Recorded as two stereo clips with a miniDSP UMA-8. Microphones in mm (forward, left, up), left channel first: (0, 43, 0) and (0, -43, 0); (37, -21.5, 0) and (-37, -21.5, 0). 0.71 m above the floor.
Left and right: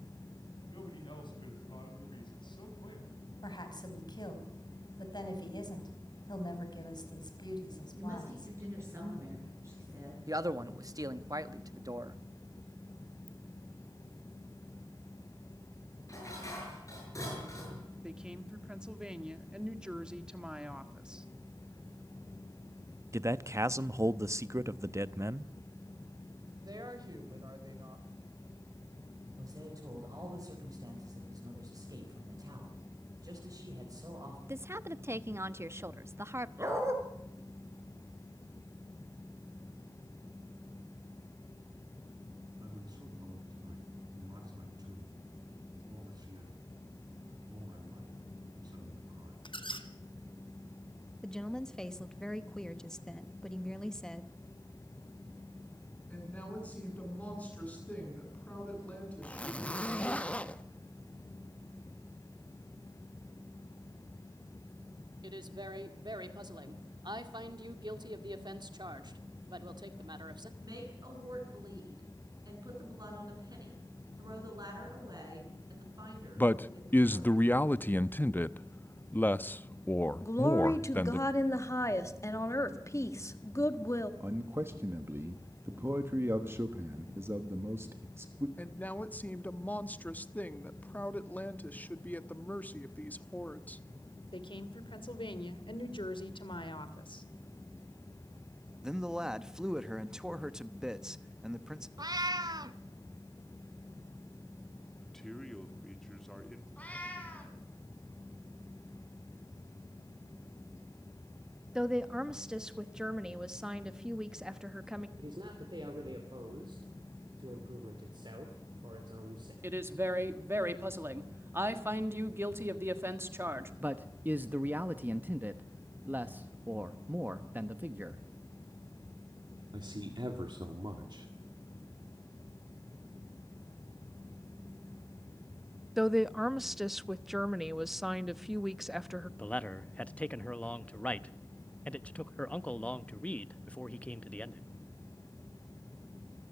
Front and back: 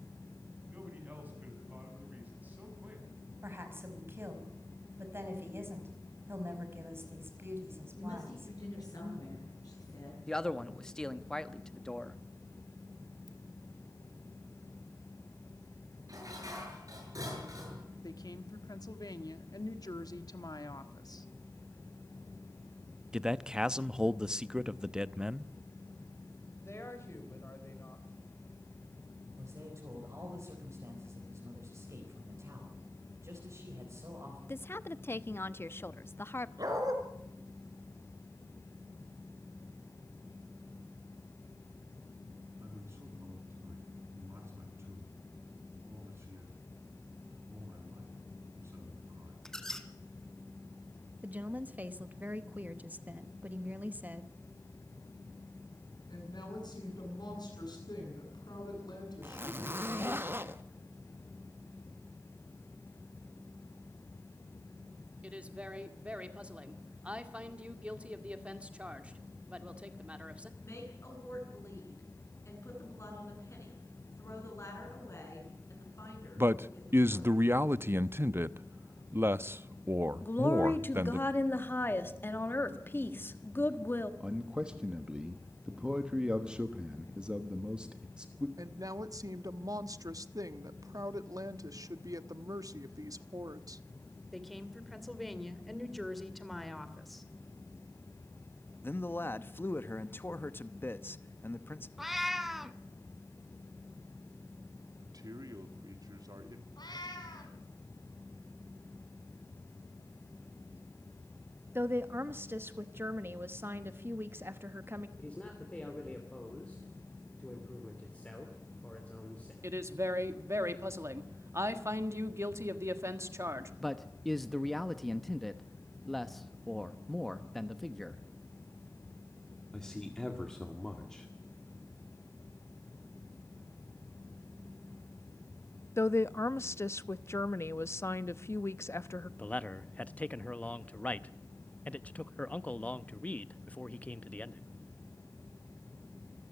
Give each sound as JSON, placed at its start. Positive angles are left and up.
{"t": 0.7, "sound": "a man speaking", "azimuth_deg": 115, "distance_m": 6.5}
{"t": 3.4, "sound": "a woman speaking", "azimuth_deg": 125, "distance_m": 4.5}
{"t": 8.0, "sound": "a woman speaking", "azimuth_deg": -30, "distance_m": 9.0}
{"t": 10.3, "sound": "a man speaking", "azimuth_deg": -80, "distance_m": 1.1}
{"t": 13.3, "sound": "a ringtone", "azimuth_deg": -30, "distance_m": 3.0}
{"t": 16.1, "sound": "dishes clattering", "azimuth_deg": 140, "distance_m": 7.5}
{"t": 18.0, "sound": "a woman speaking", "azimuth_deg": -10, "distance_m": 1.5}
{"t": 23.1, "sound": "a man speaking", "azimuth_deg": -105, "distance_m": 0.6}
{"t": 26.6, "sound": "a woman speaking", "azimuth_deg": -50, "distance_m": 4.0}
{"t": 29.4, "sound": "a man speaking", "azimuth_deg": -135, "distance_m": 4.5}
{"t": 34.5, "sound": "a woman speaking", "azimuth_deg": -45, "distance_m": 0.7}
{"t": 36.6, "sound": "a dog barking", "azimuth_deg": -145, "distance_m": 4.0}
{"t": 42.6, "sound": "a man speaking", "azimuth_deg": -130, "distance_m": 6.5}
{"t": 49.5, "sound": "a squeak", "azimuth_deg": 85, "distance_m": 1.7}
{"t": 51.2, "sound": "a woman speaking", "azimuth_deg": 160, "distance_m": 1.1}
{"t": 56.1, "sound": "a woman speaking", "azimuth_deg": 15, "distance_m": 9.5}
{"t": 59.2, "sound": "a zipper", "azimuth_deg": 155, "distance_m": 1.0}
{"t": 65.2, "sound": "a woman speaking", "azimuth_deg": -110, "distance_m": 2.0}
{"t": 70.6, "sound": "a woman speaking", "azimuth_deg": -50, "distance_m": 9.0}
{"t": 76.4, "sound": "a man speaking", "azimuth_deg": 145, "distance_m": 0.6}
{"t": 80.2, "sound": "a woman speaking", "azimuth_deg": 50, "distance_m": 1.6}
{"t": 84.2, "sound": "a man speaking", "azimuth_deg": -115, "distance_m": 1.3}
{"t": 88.6, "sound": "a woman speaking", "azimuth_deg": 160, "distance_m": 1.1}
{"t": 94.3, "sound": "a woman speaking", "azimuth_deg": 90, "distance_m": 2.0}
{"t": 98.8, "sound": "a man speaking", "azimuth_deg": -15, "distance_m": 0.8}
{"t": 102.0, "sound": "a cat meowing", "azimuth_deg": -95, "distance_m": 0.9}
{"t": 105.0, "sound": "a man speaking", "azimuth_deg": 175, "distance_m": 1.9}
{"t": 106.8, "sound": "a cat meowing", "azimuth_deg": 15, "distance_m": 4.0}
{"t": 111.8, "sound": "a woman speaking", "azimuth_deg": -165, "distance_m": 1.0}
{"t": 115.2, "sound": "a man speaking", "azimuth_deg": -70, "distance_m": 3.0}
{"t": 119.6, "sound": "a woman speaking", "azimuth_deg": -140, "distance_m": 1.5}
{"t": 123.8, "sound": "a man speaking", "azimuth_deg": -85, "distance_m": 0.9}
{"t": 129.7, "sound": "a man speaking", "azimuth_deg": -80, "distance_m": 1.8}
{"t": 136.0, "sound": "a woman speaking", "azimuth_deg": -5, "distance_m": 0.5}
{"t": 139.4, "sound": "a man speaking", "azimuth_deg": 40, "distance_m": 0.6}